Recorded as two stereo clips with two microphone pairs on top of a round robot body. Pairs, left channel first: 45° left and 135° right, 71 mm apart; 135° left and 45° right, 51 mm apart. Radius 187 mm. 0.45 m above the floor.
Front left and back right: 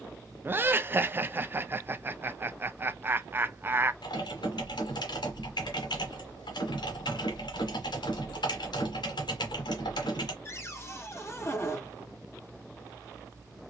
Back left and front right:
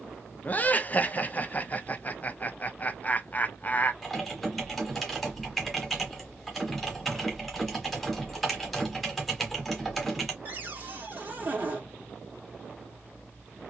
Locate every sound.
0.5 s laughter: 170° right, 0.9 m
4.0 s typing on a keyboard: 50° left, 1.2 m
10.4 s a cupboard door: straight ahead, 2 m